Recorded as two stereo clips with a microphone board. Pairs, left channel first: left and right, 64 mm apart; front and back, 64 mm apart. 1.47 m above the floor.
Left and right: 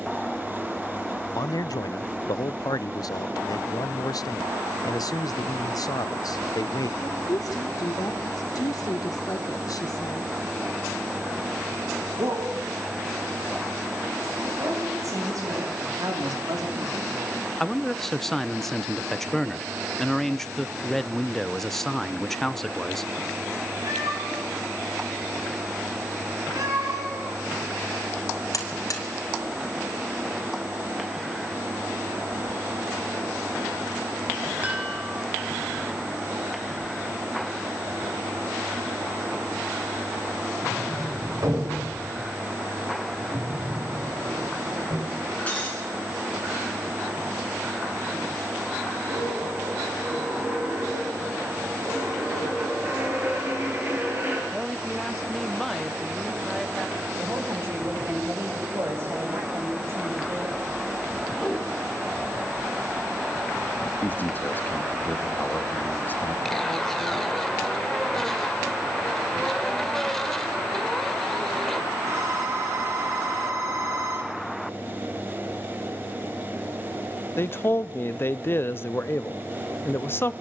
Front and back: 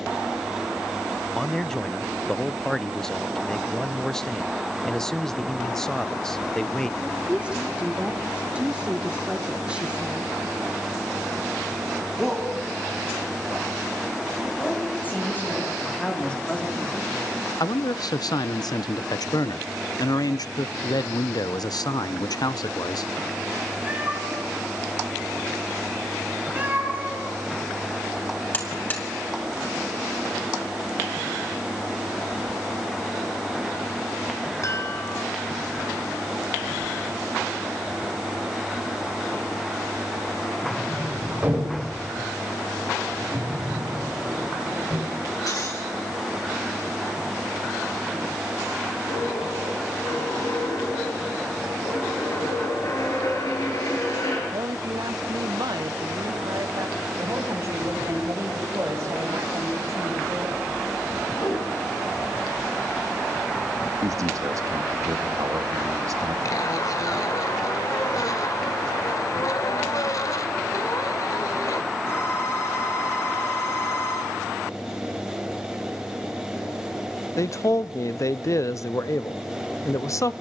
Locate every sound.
1.4 s a man speaking: 80° left, 0.7 m
7.0 s a woman speaking: 105° left, 2 m
12.2 s a shout: 95° right, 4.5 m
14.4 s a woman speaking: 60° right, 9.5 m
15.8 s a man speaking: 75° right, 3 m
17.6 s a man speaking: 5° left, 0.9 m
23.8 s a cat meowing: 115° right, 9 m
28.5 s a buzzer: 60° left, 4 m
34.6 s a chime: 30° right, 2.5 m
40.6 s a sliding door: 110° right, 7.5 m
45.5 s breaking glass: 25° left, 9 m
49.1 s a dropped coin: 35° right, 7.5 m
54.5 s a woman speaking: 175° left, 1.0 m
57.2 s a woman speaking: 130° right, 6.5 m
61.3 s a whoosh: 10° left, 8 m
64.0 s a man speaking: 150° left, 2 m
66.5 s a zipper: 5° left, 2 m
72.1 s a phone ringing: 50° right, 6.5 m
77.4 s a man speaking: 35° left, 0.8 m